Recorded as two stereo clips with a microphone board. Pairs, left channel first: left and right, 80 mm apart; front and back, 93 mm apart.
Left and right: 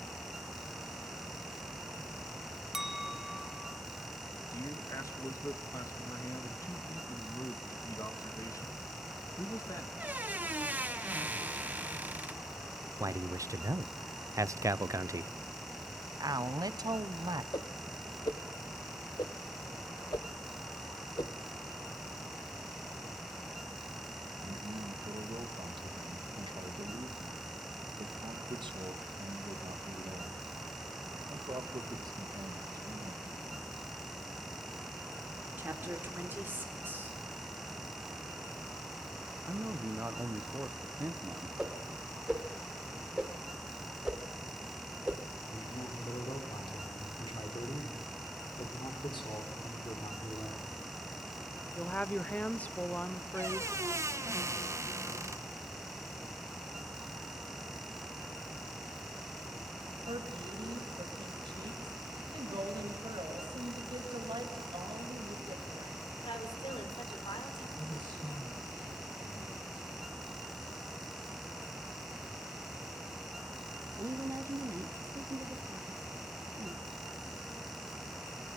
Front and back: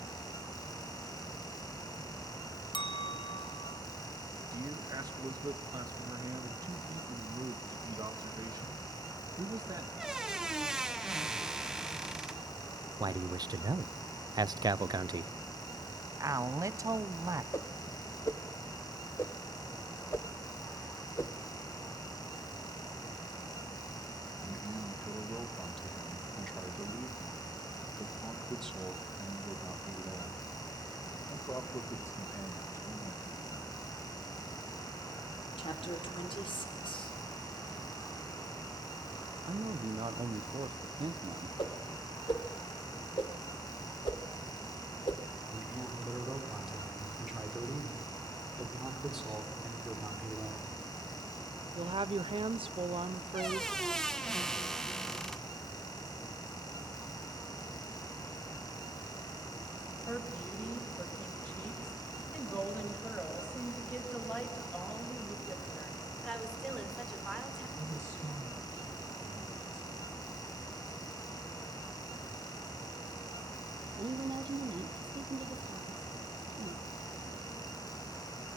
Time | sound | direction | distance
2.7 | a clink | 5° right | 1.0 m
4.5 | a man speaking | 135° left | 1.5 m
10.0 | a squeak | 105° right | 0.6 m
13.0 | a man speaking | 140° right | 0.7 m
16.2 | a man speaking | 125° right | 1.0 m
17.5 | a whoosh | 60° left | 0.9 m
24.4 | a man speaking | 85° right | 2 m
31.3 | a man speaking | 60° right | 1.3 m
35.6 | a woman speaking | 25° right | 4.5 m
39.5 | a man speaking | 155° right | 0.8 m
41.6 | a whoosh | 15° right | 2 m
45.5 | a man speaking | 95° left | 4.5 m
51.8 | a woman speaking | 160° left | 0.8 m
53.3 | a squeak | 80° right | 0.6 m
60.1 | a woman speaking | 70° right | 7 m
66.2 | a woman speaking | 85° left | 4.5 m
67.8 | a man speaking | 115° left | 8.5 m
74.0 | a woman speaking | 145° right | 1.0 m